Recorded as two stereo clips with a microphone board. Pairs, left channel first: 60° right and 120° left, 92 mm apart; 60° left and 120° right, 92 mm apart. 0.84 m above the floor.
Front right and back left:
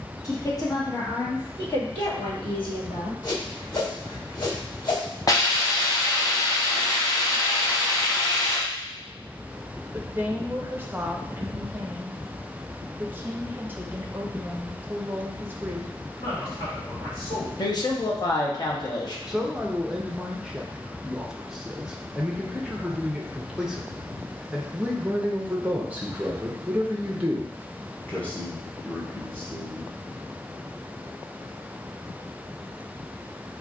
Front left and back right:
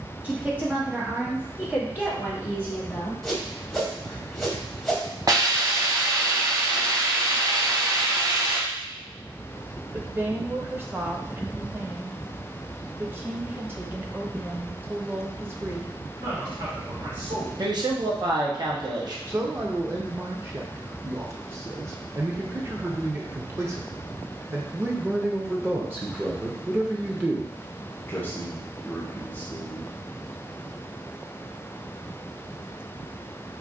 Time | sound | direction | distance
0.2 | a woman speaking | 55° right | 1.1 m
1.6 | a woman speaking | 55° right | 1.7 m
3.2 | a whoosh | 25° right | 1.1 m
5.3 | a hiss | 90° right | 1.0 m
9.9 | a woman speaking | straight behind | 0.6 m
16.2 | a man speaking | 90° right | 2 m
17.6 | a man speaking | 95° right | 0.8 m
19.3 | a man speaking | 160° right | 0.6 m
24.7 | a man speaking | 175° right | 0.6 m
28.1 | a man speaking | straight ahead | 1.0 m